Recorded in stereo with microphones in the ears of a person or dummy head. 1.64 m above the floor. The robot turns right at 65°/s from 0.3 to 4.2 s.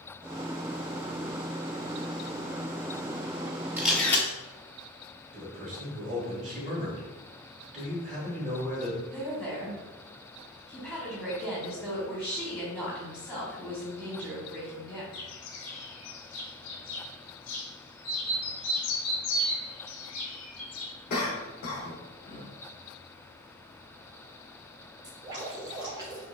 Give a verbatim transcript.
To the person who opened, she murmured, "Do you happen to know where the..." There, there. He patted her again as though it were she and not himself who was in danger of breaking down.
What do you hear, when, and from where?
3.8 s a camera shutter: 10° right (ahead or behind), 0.6 m; by 4.3 s 15° left (ahead or behind), 0.6 m
5.3 s a man speaking: 35° right (ahead or behind), 1.9 m
9.1 s a woman speaking: 10° left (ahead or behind), 1.4 m
15.1 s a bird: 80° left, 1.0 m
21.1 s a cough: 50° left (ahead or behind), 0.7 m
25.0 s dripping: 20° right (ahead or behind), 1.1 m